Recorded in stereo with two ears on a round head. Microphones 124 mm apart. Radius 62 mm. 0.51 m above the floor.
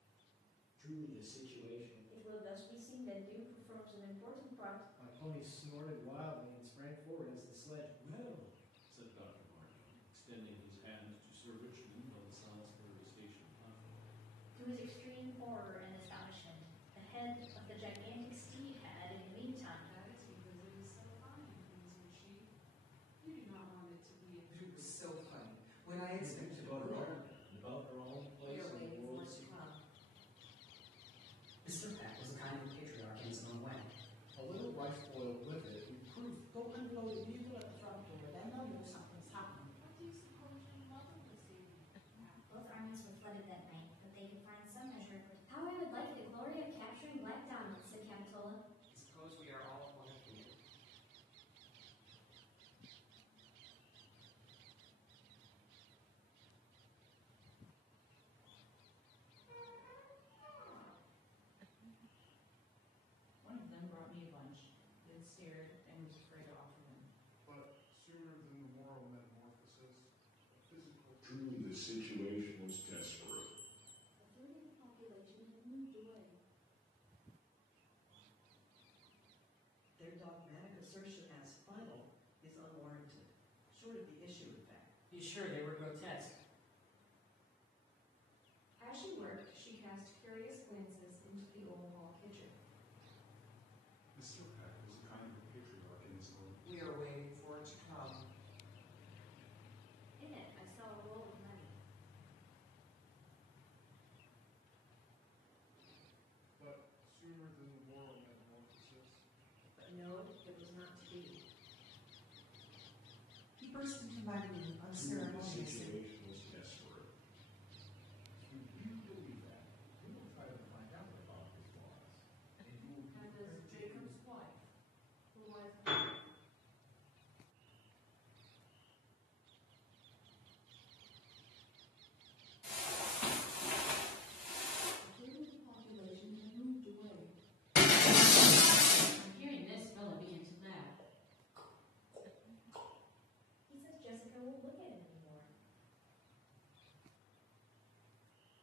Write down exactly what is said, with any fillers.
drew the situation. Ik wil thus be seen that Duke performs an important part. My pony snorted wildly and sprang forward as the sledge. "No," said Doctor Martin, extending his hand to Sir Richmond on the Salisbury station platform. To his extreme horror and astonishment, the head of the gigantic steed had, in the meantime, that is because it is so fine, Master Chief. You do not want it to be a It was so funny. When I had spent about her own, about her own place in the world. Mister Peck was a kind of patriarch in his own way. A little rice boiled with it, we proved. Go unload the vehicle at the front door, then they'll know something's happening. What do you suppose your mother will see? Both armies were flooded that night, but they could find some measure of protection. How I would like the glory of capturing Black Donald, said Capitola. Suppose we are all one opinion. Me a bunch, then stared and was afraid to offer them. But sooner than the moral metamorphosis, a physical... Truly, the situation was desperate. The third of the population had moved away. Their dogmatic assertion as final is unwarranted, short of the issue, in fact. Be sure they were grotesque. As she worked, she cast curious glances into the old hall kitchen. Mister Peck was a kind of a patriarch in his own. We are waiting for it to come. In it, I saw a roll of money. But sooner than the moral metamorphosis. But no, it was not to be. He burst into my room unceremoniously. The situation was desperate. Do you believe that? We will try to find out about his laws. And you will be and as Jacob's wife, who was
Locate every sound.
0.8 s a man speaking: 10° left (ahead or behind), 1.7 m
2.1 s a woman speaking: 15° right (ahead or behind), 0.9 m
5.0 s a man speaking: 15° right (ahead or behind), 0.7 m
8.0 s a man speaking: 25° right (ahead or behind), 0.7 m
14.6 s a woman speaking: 15° right (ahead or behind), 1.2 m
19.9 s a woman speaking: 5° left (ahead or behind), 1.7 m
24.5 s a woman speaking: 50° left (ahead or behind), 1.7 m
26.2 s a man speaking: centre (ahead or behind), 1.7 m
28.4 s a woman speaking: 35° left (ahead or behind), 0.8 m
31.6 s a man speaking: 35° left (ahead or behind), 1.6 m
34.4 s a man speaking: 30° left (ahead or behind), 0.7 m
36.5 s a woman speaking: 5° left (ahead or behind), 0.7 m
39.8 s a woman speaking: 5° left (ahead or behind), 1.8 m
42.5 s a woman speaking: 50° left (ahead or behind), 1.7 m
45.5 s a woman speaking: 25° left (ahead or behind), 1.2 m
48.9 s a man speaking: 5° left (ahead or behind), 1.7 m
59.5 s a squeak: 40° left (ahead or behind), 0.5 m
63.4 s a woman speaking: 15° left (ahead or behind), 1.0 m
67.5 s a man speaking: 30° right (ahead or behind), 0.8 m
71.2 s a man speaking: 10° right (ahead or behind), 1.3 m
72.7 s a bell: 80° right, 0.5 m
74.2 s a woman speaking: 15° right (ahead or behind), 0.7 m
80.0 s a man speaking: centre (ahead or behind), 1.3 m
85.1 s a man speaking: 5° left (ahead or behind), 1.7 m
88.8 s a woman speaking: 10° left (ahead or behind), 1.8 m
94.2 s a man speaking: 30° left (ahead or behind), 1.3 m
96.6 s a woman speaking: 10° left (ahead or behind), 1.6 m
100.2 s a woman speaking: 10° right (ahead or behind), 0.7 m
106.6 s a man speaking: 30° right (ahead or behind), 1.3 m
109.8 s a woman speaking: 5° right (ahead or behind), 0.7 m
113.6 s a woman speaking: 15° left (ahead or behind), 1.1 m
114.9 s a man speaking: 20° left (ahead or behind), 0.7 m
118.3 s a man speaking: 45° left (ahead or behind), 1.5 m
123.1 s a woman speaking: 5° left (ahead or behind), 0.8 m
125.9 s a piano: 5° right (ahead or behind), 1.1 m
132.6 s a whoosh: 5° left (ahead or behind), 1.5 m
135.0 s a woman speaking: 60° left (ahead or behind), 1.4 m
137.8 s breaking glass: 60° left (ahead or behind), 0.6 m
139.2 s a woman speaking: centre (ahead or behind), 1.5 m
141.0 s ticking: 20° right (ahead or behind), 0.5 m
143.7 s a woman speaking: 15° left (ahead or behind), 1.3 m